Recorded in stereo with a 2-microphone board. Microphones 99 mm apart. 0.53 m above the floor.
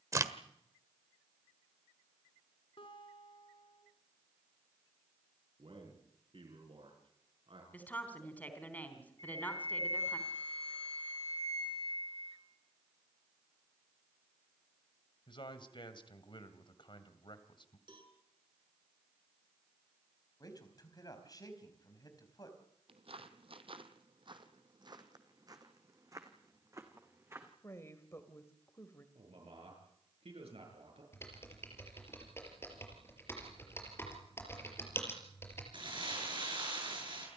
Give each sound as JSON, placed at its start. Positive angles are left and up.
{"t": 0.1, "sound": "a crack", "side_deg": -35, "distance_m": 1.4}
{"t": 2.8, "sound": "a guitar", "side_deg": 65, "distance_m": 6.5}
{"t": 5.6, "sound": "a man speaking", "side_deg": -60, "distance_m": 6.0}
{"t": 7.7, "sound": "a woman speaking", "side_deg": 15, "distance_m": 3.5}
{"t": 9.2, "sound": "a flute", "side_deg": -80, "distance_m": 8.0}
{"t": 15.3, "sound": "a man speaking", "side_deg": 55, "distance_m": 2.5}
{"t": 17.9, "sound": "a cowbell", "side_deg": -55, "distance_m": 5.0}
{"t": 20.4, "sound": "a man speaking", "side_deg": 40, "distance_m": 4.5}
{"t": 22.9, "sound": "footsteps", "side_deg": -70, "distance_m": 1.3}
{"t": 27.6, "sound": "a woman speaking", "side_deg": 25, "distance_m": 2.5}
{"t": 29.1, "sound": "a man speaking", "side_deg": -80, "distance_m": 7.5}
{"t": 31.1, "sound": "typing on a keyboard", "side_deg": 25, "distance_m": 5.0}
{"t": 35.7, "sound": "crumpling", "side_deg": -55, "distance_m": 8.0}